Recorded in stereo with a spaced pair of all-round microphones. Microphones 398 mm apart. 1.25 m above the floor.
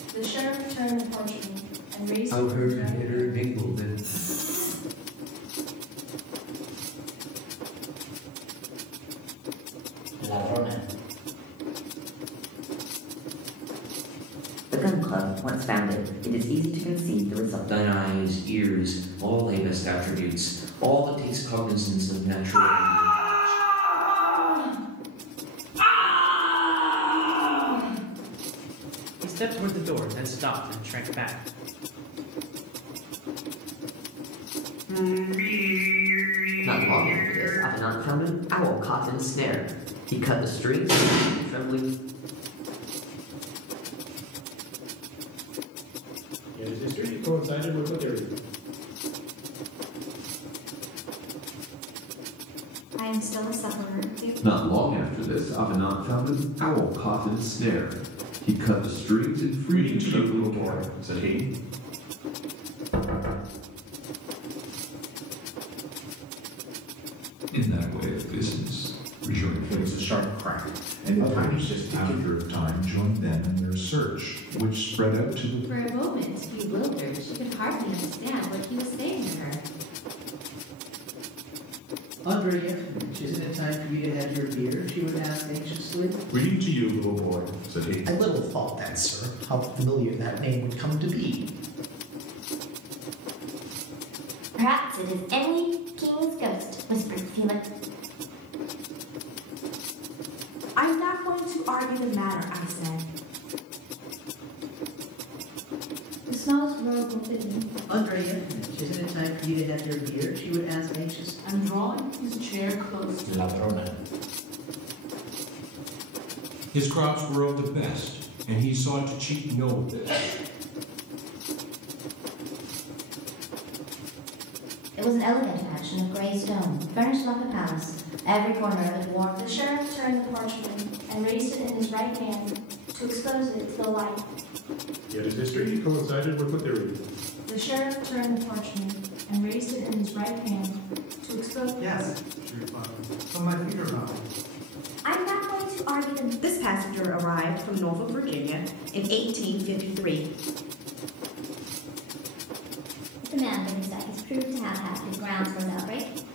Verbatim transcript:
The sheriff turned towards me and raised how her hair mingled in. Ladrona. The gun club, once founded, it is easy to conceive the result. Thine eyes, ears, all thy best attributes, all that takes cognizance of natural. Ah! Ah! He stepped toward the door, then stopped and shrank back. Not long after this, Avenant found an owl caught in a snare. He cut the strings, trembling. His history coincided with what they were doing. I am still a sufferer. Not long after this, Avenant found an owl caught in a snare. He cut the strings and freed the little boy, said he. In that way of business, rejoined. There was a sharp crack, and the tiny after a time joined them in their search, which spread out to the... For a moment, bewildered, she could hardly understand what he was saying to her. Andre Yevgenovich, isn't it time for you to have your beer? She would ask anxiously. Reading to you, little boy, said he. I little thought that, sir, how familiar that name would come to be. Perhaps it is Emily King's ghost, whispered Felix. I'm not going to argue the matter, I said. The smallest robe will fit me. Andre Yevgenovich, isn't it time for you to have your beer? She would ask anxiously. I'm drawing his chair close to Ladrona. His crops were of the best, and he sought to cheat no bit. It was an elegant mansion of grey stone, furnished like a palace. Every corner of it warmed. The sheriff turned the parchment and raised it in his right hand to expose it to the light. Yet his history coincided with what they were doing. The sheriff turned the parchment and raised it in his right hand to expose it. Yes, she replied. So my feet are not. I'm not going to argue them. This passenger arrived from Norfolk, Virginia in eighteen fifty-three. The man thinks that he's proved to have had good grounds for his outbreak.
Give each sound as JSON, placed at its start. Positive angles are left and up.
{"t": 0.1, "sound": "a woman speaking", "side_deg": -70, "distance_m": 1.4}
{"t": 2.3, "sound": "a man speaking", "side_deg": 50, "distance_m": 0.8}
{"t": 4.0, "sound": "a zipper", "side_deg": -40, "distance_m": 2.0}
{"t": 10.2, "sound": "a man speaking", "side_deg": -70, "distance_m": 1.6}
{"t": 14.7, "sound": "a man speaking", "side_deg": 5, "distance_m": 0.8}
{"t": 17.7, "sound": "a man speaking", "side_deg": -25, "distance_m": 0.9}
{"t": 22.5, "sound": "a scream", "side_deg": 15, "distance_m": 1.3}
{"t": 29.2, "sound": "a man speaking", "side_deg": -25, "distance_m": 0.5}
{"t": 34.9, "sound": "singing", "side_deg": 50, "distance_m": 0.7}
{"t": 36.6, "sound": "a man speaking", "side_deg": 45, "distance_m": 0.6}
{"t": 40.9, "sound": "an explosion", "side_deg": -15, "distance_m": 1.2}
{"t": 46.5, "sound": "a man speaking", "side_deg": 15, "distance_m": 0.8}
{"t": 52.9, "sound": "a woman speaking", "side_deg": 60, "distance_m": 0.7}
{"t": 54.4, "sound": "a man speaking", "side_deg": 15, "distance_m": 1.7}
{"t": 59.7, "sound": "a man speaking", "side_deg": -70, "distance_m": 1.3}
{"t": 62.9, "sound": "knocking", "side_deg": -45, "distance_m": 1.4}
{"t": 67.5, "sound": "a man speaking", "side_deg": 50, "distance_m": 0.8}
{"t": 69.7, "sound": "a man speaking", "side_deg": -15, "distance_m": 1.0}
{"t": 71.2, "sound": "a man speaking", "side_deg": -30, "distance_m": 1.1}
{"t": 75.7, "sound": "a woman speaking", "side_deg": 35, "distance_m": 0.7}
{"t": 82.2, "sound": "a man speaking", "side_deg": -35, "distance_m": 1.4}
{"t": 86.3, "sound": "a man speaking", "side_deg": 35, "distance_m": 0.8}
{"t": 88.1, "sound": "a man speaking", "side_deg": -80, "distance_m": 0.7}
{"t": 94.6, "sound": "a woman speaking", "side_deg": -85, "distance_m": 0.7}
{"t": 100.8, "sound": "a woman speaking", "side_deg": 55, "distance_m": 0.5}
{"t": 106.3, "sound": "a woman speaking", "side_deg": -15, "distance_m": 1.6}
{"t": 107.9, "sound": "a man speaking", "side_deg": 40, "distance_m": 0.9}
{"t": 111.4, "sound": "a woman speaking", "side_deg": -20, "distance_m": 1.7}
{"t": 113.3, "sound": "a man speaking", "side_deg": -55, "distance_m": 0.5}
{"t": 116.7, "sound": "a man speaking", "side_deg": -50, "distance_m": 0.7}
{"t": 119.9, "sound": "a sneeze", "side_deg": -45, "distance_m": 1.1}
{"t": 125.0, "sound": "a woman speaking", "side_deg": -25, "distance_m": 1.6}
{"t": 129.4, "sound": "a woman speaking", "side_deg": -70, "distance_m": 1.4}
{"t": 135.1, "sound": "a man speaking", "side_deg": 35, "distance_m": 0.8}
{"t": 137.5, "sound": "a woman speaking", "side_deg": 45, "distance_m": 1.2}
{"t": 141.8, "sound": "a man speaking", "side_deg": -70, "distance_m": 1.1}
{"t": 145.0, "sound": "a woman speaking", "side_deg": 55, "distance_m": 0.9}
{"t": 146.4, "sound": "a woman speaking", "side_deg": 40, "distance_m": 0.6}
{"t": 153.2, "sound": "a woman speaking", "side_deg": -15, "distance_m": 0.5}